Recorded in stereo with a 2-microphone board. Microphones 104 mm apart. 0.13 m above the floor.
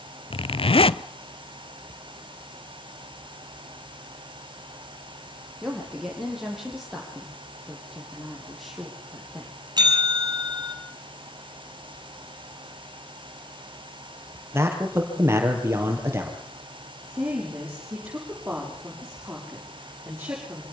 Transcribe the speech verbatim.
You'll have to get an injunction to stop me. Both Jeff and I feel sure about that. That will put the matter beyond a doubt. Saying this, he took a bottle from his pocket and shook them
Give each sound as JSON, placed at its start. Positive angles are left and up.
{"t": 0.3, "sound": "a zipper", "side_deg": 70, "distance_m": 0.5}
{"t": 5.6, "sound": "a woman speaking", "side_deg": 0, "distance_m": 4.0}
{"t": 9.8, "sound": "a bell", "side_deg": -45, "distance_m": 4.5}
{"t": 14.5, "sound": "a man speaking", "side_deg": -25, "distance_m": 4.0}
{"t": 17.1, "sound": "a woman speaking", "side_deg": -20, "distance_m": 6.5}